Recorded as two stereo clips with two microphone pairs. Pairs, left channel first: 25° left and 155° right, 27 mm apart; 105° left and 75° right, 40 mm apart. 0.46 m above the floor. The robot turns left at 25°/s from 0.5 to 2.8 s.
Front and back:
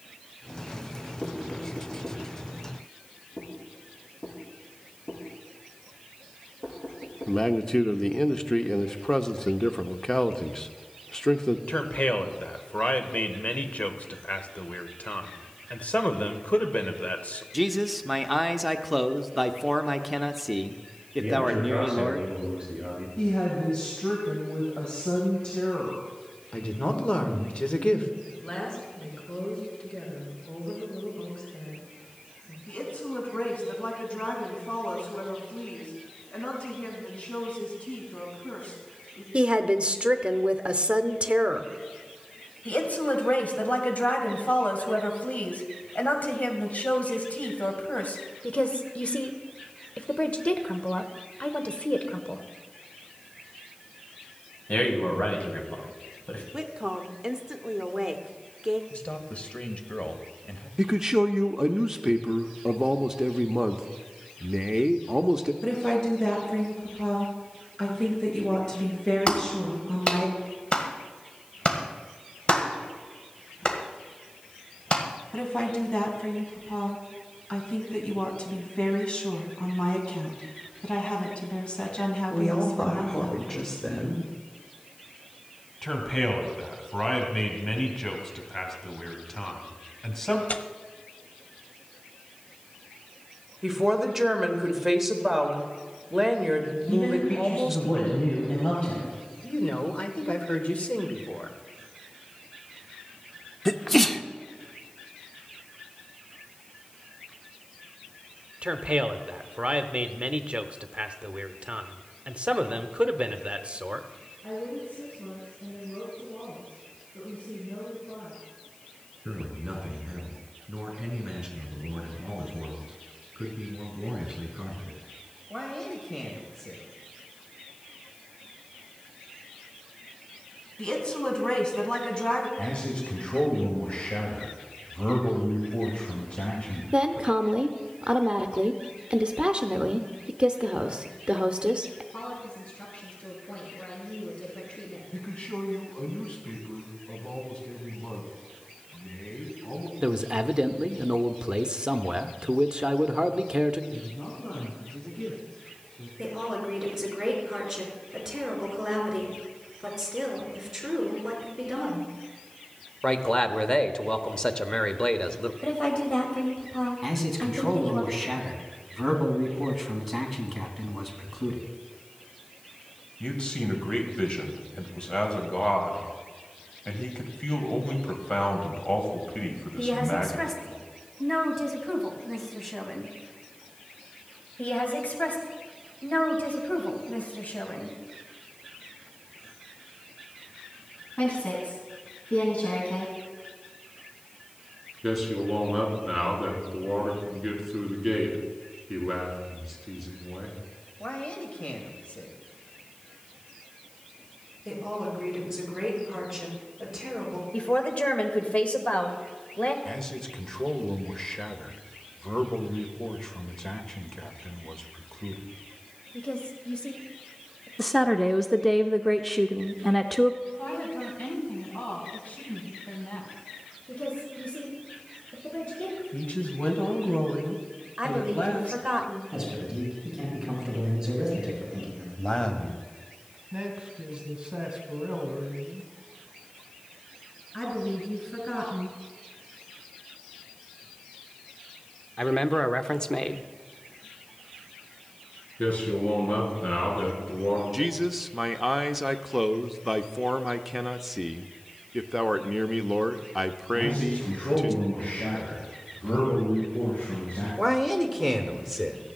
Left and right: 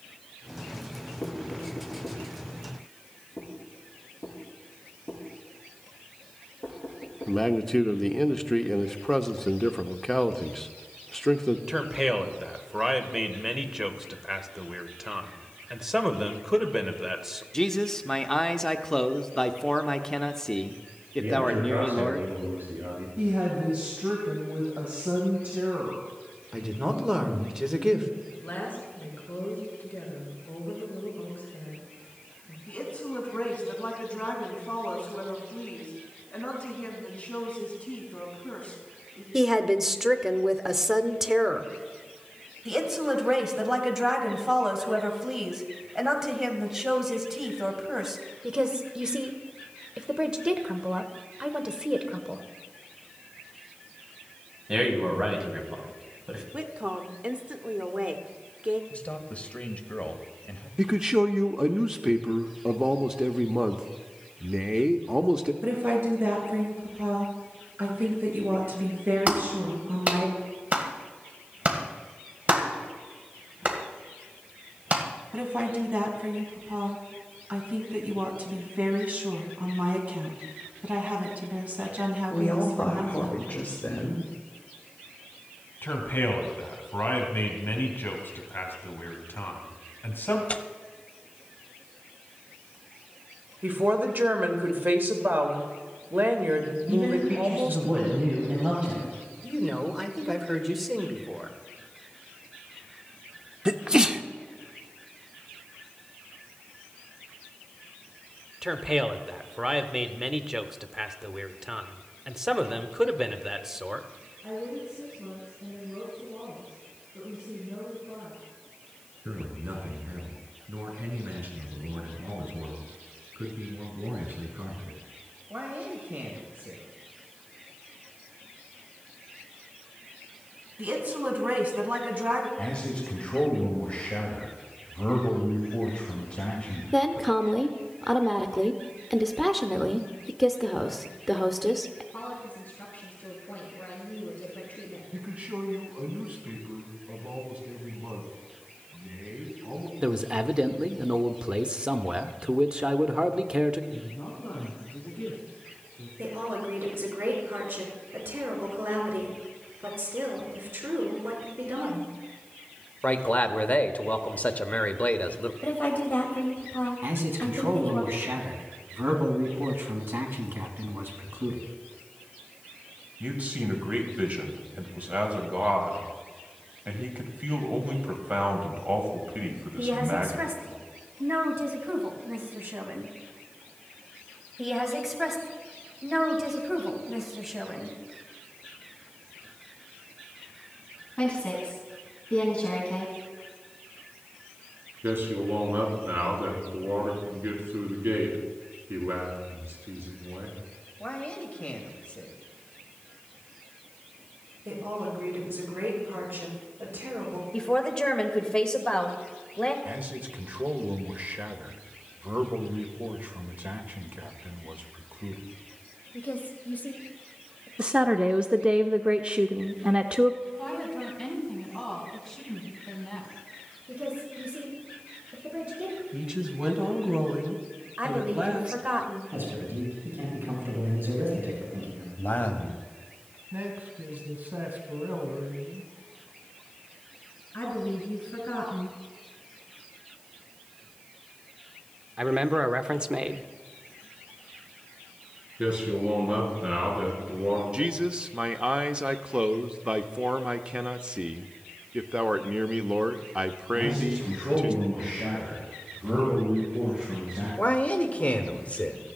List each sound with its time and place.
1.2 s knocking: 100° left, 6 m; by 7.3 s 60° left, 6 m
7.3 s a man speaking: 50° left, 0.8 m
11.7 s a man speaking: 5° left, 1.4 m
17.5 s a man speaking: 125° left, 0.8 m
21.2 s a man speaking: 95° right, 7.5 m
23.2 s a woman speaking: 30° right, 3 m
26.5 s a woman speaking: 5° right, 1.8 m
28.3 s a woman speaking: 75° left, 5.5 m
32.7 s a woman speaking: 55° left, 5.5 m
39.3 s a woman speaking: 150° right, 1.0 m
42.6 s a woman speaking: 5° left, 2.5 m
48.4 s a woman speaking: 10° right, 1.2 m
54.7 s a man speaking: 5° right, 3.5 m
56.5 s a woman speaking: 110° right, 1.2 m
58.9 s a man speaking: 55° left, 1.7 m
60.8 s a man speaking: 125° right, 0.7 m
65.6 s a woman speaking: 45° right, 7 m
69.3 s a clap: 25° right, 1.7 m
75.3 s a woman speaking: 30° right, 3.5 m
82.3 s a woman speaking: 85° left, 2 m
85.8 s a man speaking: 95° left, 3 m
90.5 s tearing paper: 55° left, 0.7 m
93.6 s a woman speaking: 85° right, 1.7 m
96.9 s a man speaking: 20° right, 3 m
99.4 s a man speaking: 15° left, 1.9 m
103.7 s a sneeze: 50° right, 0.8 m
108.6 s a man speaking: 150° right, 1.0 m
114.4 s a woman speaking: 5° right, 6.5 m
119.2 s a man speaking: 95° right, 5 m
125.5 s a man speaking: 55° right, 3 m
130.8 s a woman speaking: 35° right, 3.5 m
132.6 s a man speaking: 55° left, 2.5 m
136.9 s a woman speaking: 165° right, 0.9 m
142.1 s a woman speaking: 55° left, 6 m
145.1 s a man speaking: 25° right, 3.5 m
150.0 s a man speaking: 125° right, 0.9 m
153.9 s a woman speaking: 75° left, 3.5 m
156.2 s a woman speaking: 80° right, 5.5 m
163.0 s a man speaking: 75° left, 1.1 m
165.6 s a woman speaking: 70° left, 2.5 m
167.0 s a man speaking: 65° right, 3 m
173.2 s a man speaking: 30° right, 3 m
179.8 s a woman speaking: 65° right, 3.5 m
184.6 s a woman speaking: 10° left, 2.5 m
191.2 s a woman speaking: 45° left, 4 m
195.0 s a man speaking: 70° right, 5 m
201.0 s a man speaking: 55° left, 3 m
204.7 s a woman speaking: 80° right, 8 m
207.5 s a woman speaking: 45° left, 2 m
209.8 s a man speaking: 45° right, 1.8 m
216.1 s a woman speaking: 70° left, 2 m
217.8 s a woman speaking: 70° right, 0.7 m
220.5 s a woman speaking: 30° left, 4 m
223.9 s a woman speaking: 20° right, 7.5 m
226.1 s a woman speaking: 10° right, 2.5 m
228.0 s a woman speaking: 115° right, 1.9 m
229.3 s a man speaking: 90° right, 8 m
232.2 s a man speaking: 75° left, 2 m
233.5 s a man speaking: 105° right, 3 m
237.5 s a woman speaking: 90° left, 6 m
242.2 s a man speaking: 25° right, 0.8 m
245.6 s a man speaking: 10° right, 5.5 m
247.7 s a man speaking: 90° right, 0.7 m
253.7 s a man speaking: 5° right, 7 m
257.6 s a man speaking: 105° left, 1.4 m